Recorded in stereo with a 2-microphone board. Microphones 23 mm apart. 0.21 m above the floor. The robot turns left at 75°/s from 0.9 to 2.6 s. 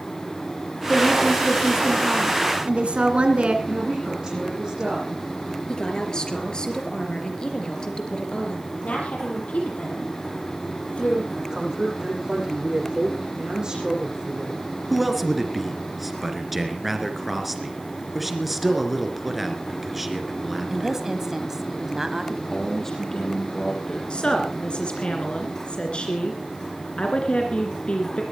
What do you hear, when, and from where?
0.9 s a woman speaking: 40° left, 3 m; by 3.6 s 85° right, 3 m
3.7 s a woman speaking: 30° right (ahead or behind), 5.5 m
5.7 s a woman speaking: 40° left (ahead or behind), 3.5 m
8.8 s a woman speaking: 80° left, 7 m
11.4 s a woman speaking: 35° right (ahead or behind), 9 m
14.9 s a man speaking: 5° right (ahead or behind), 3 m
20.7 s a woman speaking: 20° right (ahead or behind), 1.2 m
22.5 s a man speaking: 20° left (ahead or behind), 5.5 m
24.1 s a woman speaking: 50° left (ahead or behind), 2.5 m